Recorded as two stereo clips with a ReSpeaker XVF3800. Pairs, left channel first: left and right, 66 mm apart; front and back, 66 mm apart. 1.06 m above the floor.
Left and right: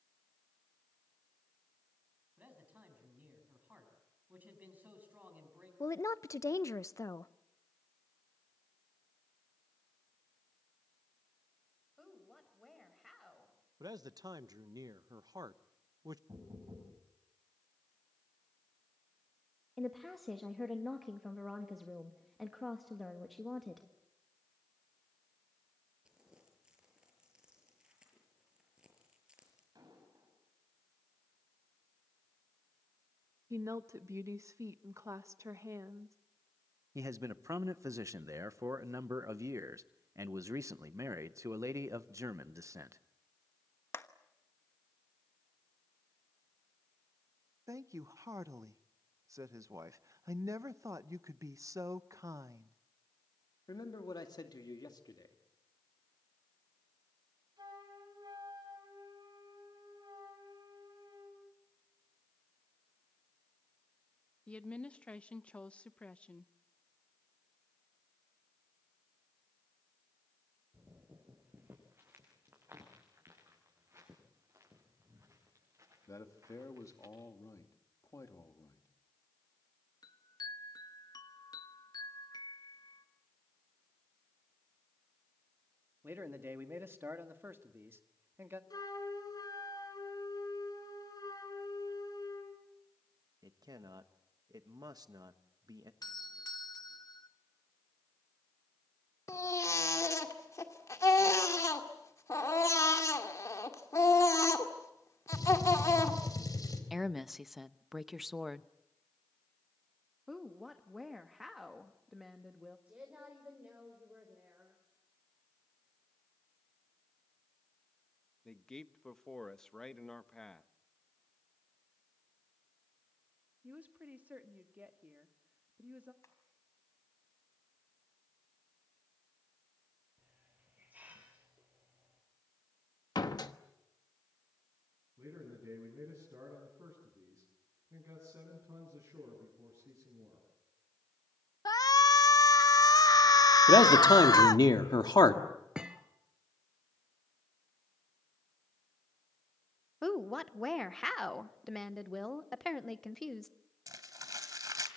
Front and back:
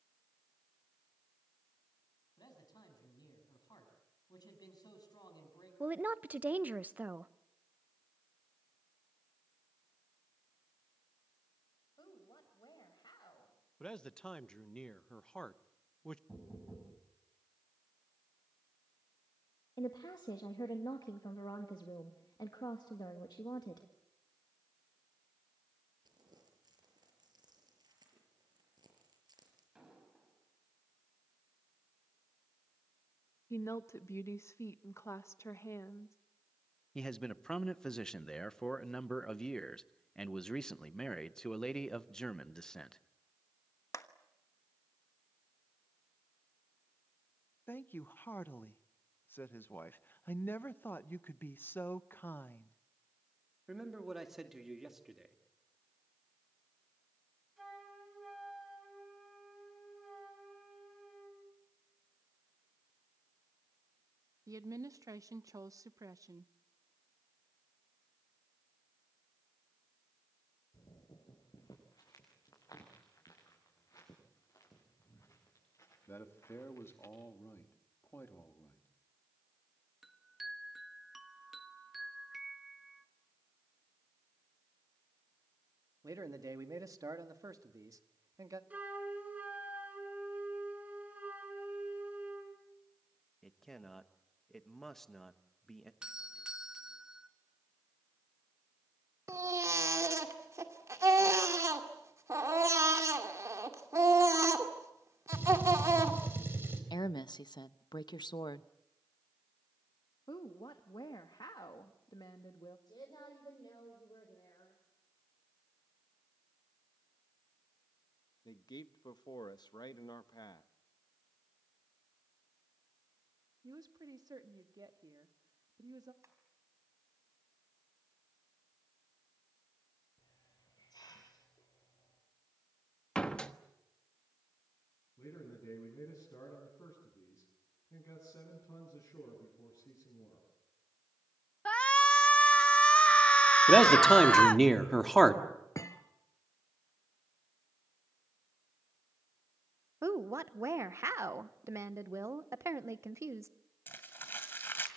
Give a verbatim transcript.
Will it not be too dangerous, though? Who, what, where, how? But as the time drew near, her heart, which... In the passage, I heard a knocking from Veronica's room and crossed to learn what she wanted. He knelt at Beauty's feet and clasped her hands. He has been a prominent physician there for a number of years and was recently married to a lady of German descent. Thank you heartily, said his wife. I never thought you could be so kind. Remember what I said to you yesterday. The administration chose suppression. That affair was all right, quite all right. Later in the day, we made a start on the first of these, and got... It cannot, it must not be a... Aramis, he said, break your sword. Who, what, where, how? Demanded Will. Did not even know you were there. They gaped before us, right in our path. He was pretty certain you'd get here, but he was... A Later in the day, we made a start on the first of these, and got seven tons ashore before ceasing work. But as the time drew near, her heart... Who, what, where, how? Demanded Will, apparently confused.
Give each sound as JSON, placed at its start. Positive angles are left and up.
{"t": 2.4, "sound": "a man speaking", "azimuth_deg": -20, "distance_m": 7.0}
{"t": 5.8, "sound": "a woman speaking", "azimuth_deg": 120, "distance_m": 0.6}
{"t": 12.0, "sound": "a woman speaking", "azimuth_deg": 5, "distance_m": 4.5}
{"t": 13.8, "sound": "a man speaking", "azimuth_deg": -80, "distance_m": 0.7}
{"t": 16.3, "sound": "knocking", "azimuth_deg": -85, "distance_m": 7.0}
{"t": 19.8, "sound": "a woman speaking", "azimuth_deg": 0, "distance_m": 1.7}
{"t": 26.1, "sound": "crumpling", "azimuth_deg": -165, "distance_m": 6.0}
{"t": 29.8, "sound": "an explosion", "azimuth_deg": -105, "distance_m": 8.0}
{"t": 33.5, "sound": "a woman speaking", "azimuth_deg": -50, "distance_m": 1.2}
{"t": 37.0, "sound": "a man speaking", "azimuth_deg": -80, "distance_m": 0.8}
{"t": 43.9, "sound": "a clap", "azimuth_deg": 40, "distance_m": 1.2}
{"t": 47.7, "sound": "a man speaking", "azimuth_deg": -60, "distance_m": 0.8}
{"t": 53.7, "sound": "a man speaking", "azimuth_deg": 95, "distance_m": 2.5}
{"t": 57.6, "sound": "a flute", "azimuth_deg": -90, "distance_m": 8.0}
{"t": 64.5, "sound": "a woman speaking", "azimuth_deg": 160, "distance_m": 0.8}
{"t": 70.7, "sound": "footsteps", "azimuth_deg": -30, "distance_m": 5.5}
{"t": 76.1, "sound": "a man speaking", "azimuth_deg": 55, "distance_m": 2.0}
{"t": 80.0, "sound": "a chime", "azimuth_deg": 90, "distance_m": 1.4}
{"t": 86.0, "sound": "a man speaking", "azimuth_deg": -145, "distance_m": 1.5}
{"t": 88.7, "sound": "a flute", "azimuth_deg": 110, "distance_m": 3.5}
{"t": 93.4, "sound": "a man speaking", "azimuth_deg": -85, "distance_m": 1.4}
{"t": 96.0, "sound": "a doorbell", "azimuth_deg": 100, "distance_m": 2.0}
{"t": 99.3, "sound": "a baby crying", "azimuth_deg": 135, "distance_m": 2.0}
{"t": 105.3, "sound": "a gunshot", "azimuth_deg": 120, "distance_m": 3.5}
{"t": 106.9, "sound": "a woman speaking", "azimuth_deg": 0, "distance_m": 0.8}
{"t": 110.3, "sound": "a woman speaking", "azimuth_deg": 0, "distance_m": 1.4}
{"t": 112.9, "sound": "a woman speaking", "azimuth_deg": -20, "distance_m": 4.0}
{"t": 118.5, "sound": "a man speaking", "azimuth_deg": 10, "distance_m": 0.9}
{"t": 123.6, "sound": "a woman speaking", "azimuth_deg": -155, "distance_m": 1.5}
{"t": 126.2, "sound": "tapping", "azimuth_deg": 135, "distance_m": 4.0}
{"t": 130.2, "sound": "a hiss", "azimuth_deg": -20, "distance_m": 4.5}
{"t": 133.2, "sound": "a door slam", "azimuth_deg": 75, "distance_m": 1.2}
{"t": 135.2, "sound": "a man speaking", "azimuth_deg": -50, "distance_m": 8.0}
{"t": 141.7, "sound": "a shout", "azimuth_deg": 70, "distance_m": 0.7}
{"t": 143.7, "sound": "a man speaking", "azimuth_deg": 85, "distance_m": 1.8}
{"t": 145.8, "sound": "a thud", "azimuth_deg": -15, "distance_m": 1.5}
{"t": 150.0, "sound": "a woman speaking", "azimuth_deg": 175, "distance_m": 0.8}
{"t": 153.9, "sound": "crumpling", "azimuth_deg": -60, "distance_m": 2.0}